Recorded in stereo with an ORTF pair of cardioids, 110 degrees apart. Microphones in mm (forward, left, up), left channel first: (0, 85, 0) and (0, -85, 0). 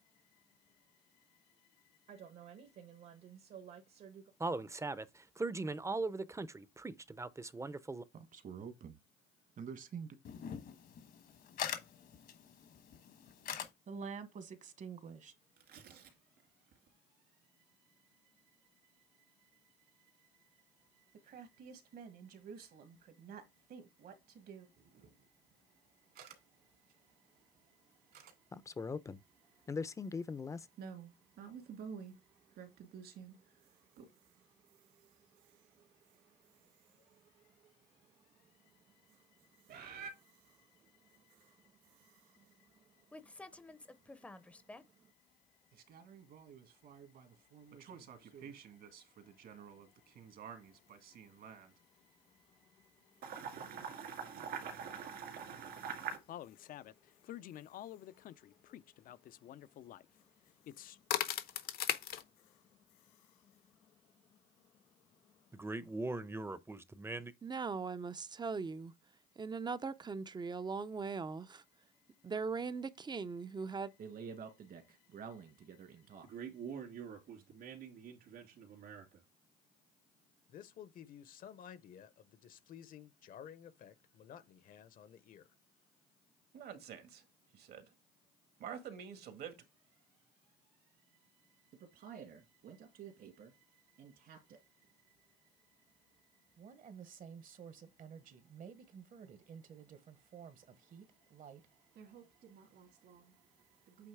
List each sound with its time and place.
2.1 s a woman speaking: 65° right, 1.4 m
4.4 s a man speaking: 15° right, 0.6 m
8.1 s a man speaking: 50° right, 1.4 m
10.2 s a camera shutter: 60° left, 1.3 m
13.9 s a woman speaking: 50° right, 1.3 m
15.6 s tearing paper: 70° right, 2.5 m
21.1 s a woman speaking: 70° right, 1.9 m
24.8 s a camera shutter: 70° right, 2.5 m
28.5 s a man speaking: 20° left, 0.6 m
30.8 s a woman speaking: 70° right, 2.5 m
39.7 s a bird: 65° right, 2.5 m
43.1 s a woman speaking: 10° left, 0.7 m
45.7 s a man speaking: 65° right, 2.0 m
47.7 s a man speaking: 65° right, 2.0 m
53.2 s boiling: 65° right, 2 m
56.3 s a man speaking: 55° left, 0.6 m
61.1 s a crack: 65° left, 0.9 m
65.5 s a man speaking: 15° right, 0.7 m
67.4 s a woman speaking: 25° right, 0.5 m
74.0 s a man speaking: 60° right, 1.9 m
76.2 s a man speaking: 70° right, 2.5 m
80.5 s a man speaking: 60° left, 1.0 m
86.5 s a man speaking: 70° right, 1.7 m
91.7 s a man speaking: 70° right, 2.5 m
96.6 s a woman speaking: 55° right, 1.3 m
102.0 s a woman speaking: 70° right, 2 m